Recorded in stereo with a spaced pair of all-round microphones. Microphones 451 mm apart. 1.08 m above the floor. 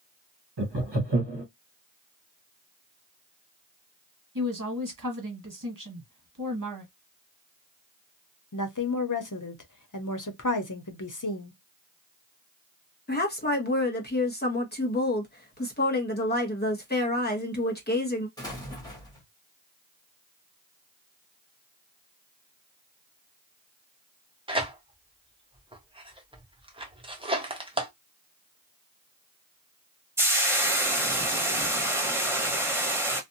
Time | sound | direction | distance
0.6 | laughter | 60° right (ahead or behind) | 1.2 m
4.3 | a woman speaking | 45° right (ahead or behind) | 1.1 m
8.5 | a woman speaking | 40° left (ahead or behind) | 0.7 m
13.1 | a woman speaking | 20° left (ahead or behind) | 1.1 m
18.4 | an explosion | 10° left (ahead or behind) | 1.1 m
24.5 | tearing paper | 10° right (ahead or behind) | 0.7 m
30.2 | frying | 5° right (ahead or behind) | 0.6 m